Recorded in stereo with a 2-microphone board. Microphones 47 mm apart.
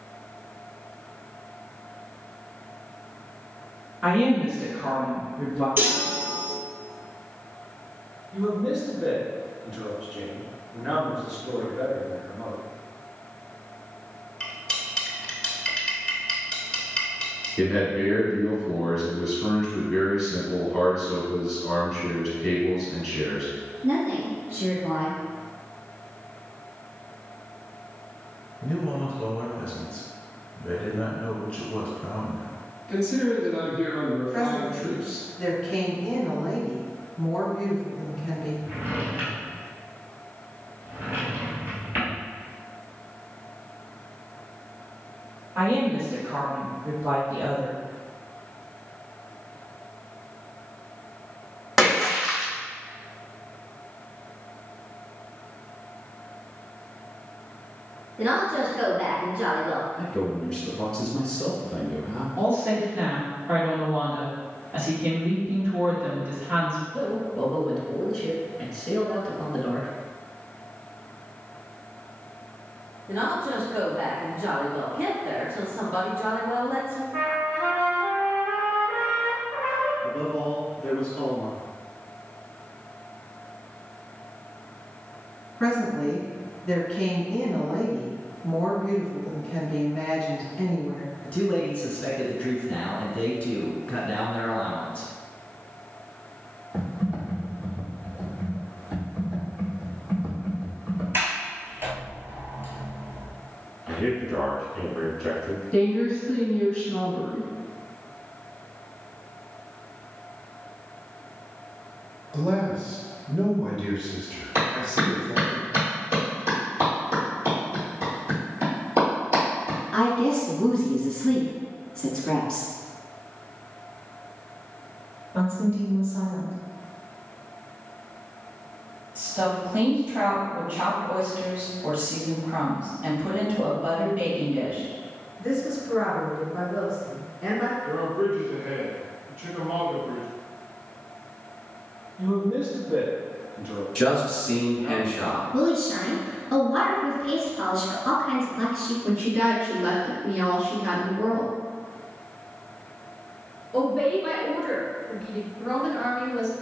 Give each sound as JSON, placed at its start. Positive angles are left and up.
{"t": 4.0, "sound": "a woman speaking", "side_deg": -20, "distance_m": 1.2}
{"t": 5.8, "sound": "a chime", "side_deg": -50, "distance_m": 0.7}
{"t": 8.3, "sound": "a man speaking", "side_deg": -15, "distance_m": 1.6}
{"t": 14.4, "sound": "cutlery clinking", "side_deg": 15, "distance_m": 0.7}
{"t": 17.6, "sound": "a man speaking", "side_deg": -5, "distance_m": 1.4}
{"t": 23.8, "sound": "a woman speaking", "side_deg": -45, "distance_m": 1.4}
{"t": 28.6, "sound": "a man speaking", "side_deg": 25, "distance_m": 1.1}
{"t": 32.9, "sound": "a man speaking", "side_deg": -5, "distance_m": 1.8}
{"t": 34.3, "sound": "a woman speaking", "side_deg": 0, "distance_m": 1.1}
{"t": 38.6, "sound": "a drawer", "side_deg": -50, "distance_m": 1.4}
{"t": 45.5, "sound": "a woman speaking", "side_deg": -50, "distance_m": 2.0}
{"t": 51.8, "sound": "a splash", "side_deg": -5, "distance_m": 1.0}
{"t": 58.2, "sound": "a woman speaking", "side_deg": -30, "distance_m": 1.3}
{"t": 60.0, "sound": "a man speaking", "side_deg": 15, "distance_m": 1.3}
{"t": 62.4, "sound": "a woman speaking", "side_deg": -50, "distance_m": 1.8}
{"t": 66.9, "sound": "a man speaking", "side_deg": 0, "distance_m": 1.1}
{"t": 73.1, "sound": "a woman speaking", "side_deg": -45, "distance_m": 1.5}
{"t": 77.1, "sound": "a trumpet", "side_deg": -65, "distance_m": 1.4}
{"t": 80.0, "sound": "a man speaking", "side_deg": 5, "distance_m": 1.5}
{"t": 85.6, "sound": "a woman speaking", "side_deg": 10, "distance_m": 1.4}
{"t": 91.2, "sound": "a man speaking", "side_deg": 25, "distance_m": 1.7}
{"t": 96.7, "sound": "typing on a keyboard", "side_deg": -25, "distance_m": 1.0}
{"t": 101.1, "sound": "a sliding door", "side_deg": -55, "distance_m": 0.8}
{"t": 103.9, "sound": "a man speaking", "side_deg": -5, "distance_m": 1.5}
{"t": 105.7, "sound": "a woman speaking", "side_deg": 20, "distance_m": 1.4}
{"t": 112.3, "sound": "a man speaking", "side_deg": -15, "distance_m": 1.6}
{"t": 114.5, "sound": "a clap", "side_deg": -60, "distance_m": 1.9}
{"t": 119.9, "sound": "a woman speaking", "side_deg": 10, "distance_m": 1.4}
{"t": 125.3, "sound": "a woman speaking", "side_deg": -55, "distance_m": 2.0}
{"t": 129.2, "sound": "a woman speaking", "side_deg": -45, "distance_m": 1.9}
{"t": 135.4, "sound": "a woman speaking", "side_deg": -5, "distance_m": 1.7}
{"t": 137.8, "sound": "a man speaking", "side_deg": -50, "distance_m": 1.7}
{"t": 142.2, "sound": "a man speaking", "side_deg": -40, "distance_m": 1.5}
{"t": 143.9, "sound": "a man speaking", "side_deg": 5, "distance_m": 1.4}
{"t": 145.5, "sound": "a woman speaking", "side_deg": 0, "distance_m": 1.5}
{"t": 149.0, "sound": "a woman speaking", "side_deg": -35, "distance_m": 1.8}
{"t": 153.7, "sound": "a woman speaking", "side_deg": 0, "distance_m": 1.5}
{"t": 155.6, "sound": "a woman speaking", "side_deg": -5, "distance_m": 1.1}